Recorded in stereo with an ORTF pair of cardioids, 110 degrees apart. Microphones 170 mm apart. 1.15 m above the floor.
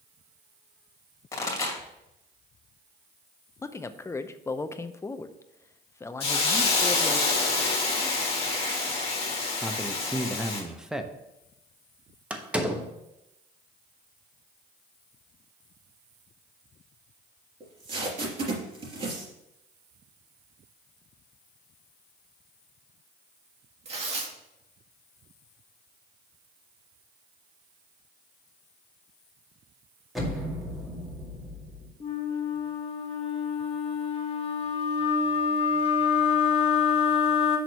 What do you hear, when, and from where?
1.3 s a pop: 20° left, 2 m
3.6 s a man speaking: 15° left, 0.6 m
6.2 s a hiss: 35° left, 2.5 m
9.6 s a man speaking: 5° right, 0.8 m
12.3 s a door slam: 5° right, 0.9 m
17.6 s tape being pulled: 35° right, 3.5 m
23.9 s tearing paper: 40° right, 1.9 m
30.1 s an explosion: straight ahead, 2 m
32.0 s a flute: 35° left, 1.2 m